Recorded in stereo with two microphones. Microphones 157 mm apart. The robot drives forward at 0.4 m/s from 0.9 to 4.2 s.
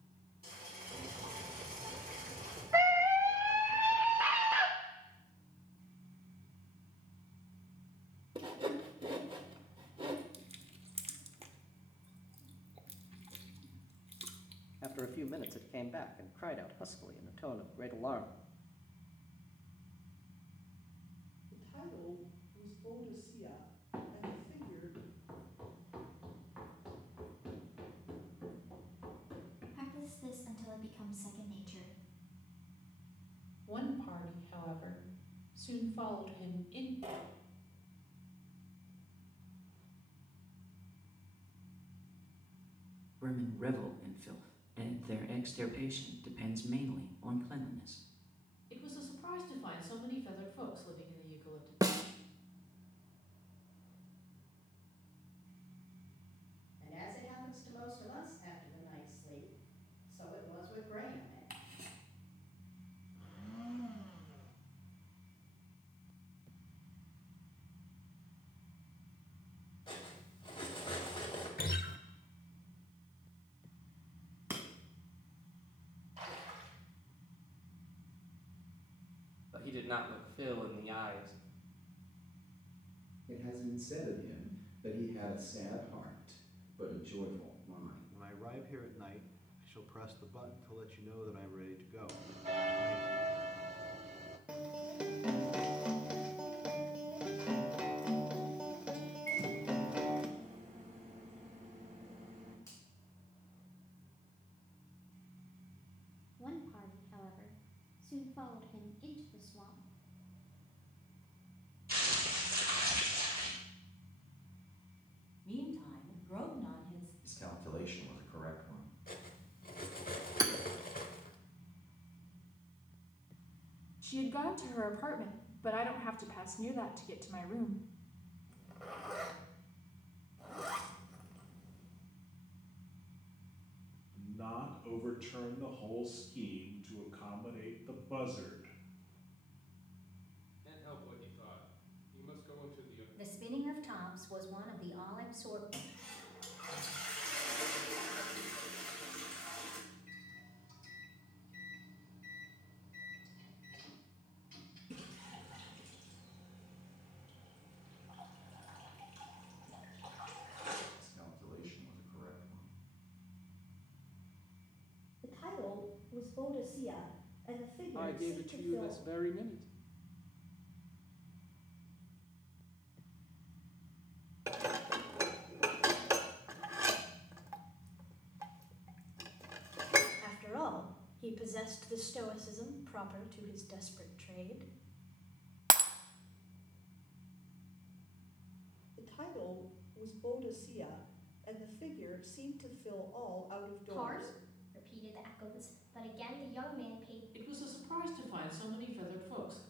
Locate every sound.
0.4 s boiling: 80° right, 3.5 m; by 2.6 s 75° right (ahead or behind), 4 m
2.7 s a scream: 20° right (ahead or behind), 0.7 m; by 4.7 s 15° right (ahead or behind), 1.0 m
8.3 s sawing: 35° right (ahead or behind), 1.0 m
10.3 s crushing: 40° right (ahead or behind), 0.7 m
14.8 s a man speaking: 15° left (ahead or behind), 0.7 m
21.5 s a woman speaking: 55° left (ahead or behind), 2 m
23.9 s running footsteps: 15° right (ahead or behind), 2.5 m; by 29.6 s centre (ahead or behind), 7 m
29.7 s a woman speaking: centre (ahead or behind), 3.5 m
33.7 s a woman speaking: 40° left (ahead or behind), 2 m
37.0 s knocking: 45° right (ahead or behind), 1.4 m
43.2 s a man speaking: 15° right (ahead or behind), 1.3 m
48.7 s a woman speaking: 30° left (ahead or behind), 4.5 m
51.8 s a snare drum: 25° right (ahead or behind), 0.6 m
56.8 s a woman speaking: 50° left (ahead or behind), 4.5 m
61.5 s ticking: 85° right, 1.6 m
63.1 s a blender: 5° left (ahead or behind), 1.9 m
69.9 s cutlery clinking: 35° left (ahead or behind), 1.9 m
71.6 s a guitar: 75° left (ahead or behind), 0.6 m
74.5 s breaking glass: 15° right (ahead or behind), 1.7 m
76.2 s a splash: 50° right (ahead or behind), 3 m
79.5 s a man speaking: 30° right (ahead or behind), 2 m
83.3 s a man speaking: 40° right (ahead or behind), 5.5 m
88.1 s a man speaking: 10° right (ahead or behind), 1.0 m
92.1 s a bell: 45° right (ahead or behind), 0.7 m
94.5 s a guitar: 5° right (ahead or behind), 1.0 m
99.3 s a microwave: 50° right (ahead or behind), 1.9 m
102.7 s a finger snap: 20° left (ahead or behind), 5.5 m
106.4 s a woman speaking: 10° left (ahead or behind), 1.2 m
111.9 s crumpling: 80° right, 3.5 m
115.5 s a woman speaking: 5° left (ahead or behind), 3.5 m
117.2 s a man speaking: 15° left (ahead or behind), 4 m
119.1 s cutlery clinking: 70° left (ahead or behind), 1.0 m
120.4 s hammering: 25° right (ahead or behind), 1.1 m
124.0 s a woman speaking: 15° left (ahead or behind), 1.4 m
128.5 s a zipper: centre (ahead or behind), 1.4 m
134.1 s a man speaking: 5° right (ahead or behind), 2 m
140.6 s a man speaking: 40° left (ahead or behind), 4 m
143.2 s a woman speaking: 70° right (ahead or behind), 2 m
145.7 s a toilet flushing: 10° left (ahead or behind), 1.9 m
149.9 s a microwave: 70° right (ahead or behind), 2.5 m
154.9 s a splash: 50° right (ahead or behind), 3 m
161.0 s a man speaking: 30° right (ahead or behind), 5 m
165.2 s a woman speaking: 15° left (ahead or behind), 1.8 m
167.9 s a woman speaking: 25° left (ahead or behind), 0.7 m
174.5 s dishes clattering: 20° right (ahead or behind), 0.6 m
180.2 s a woman speaking: 5° right (ahead or behind), 2 m
185.7 s breaking glass: 60° right (ahead or behind), 0.5 m
189.0 s a woman speaking: 50° left (ahead or behind), 1.6 m
193.9 s a woman speaking: 5° right (ahead or behind), 4 m
197.3 s a woman speaking: 65° right (ahead or behind), 3.5 m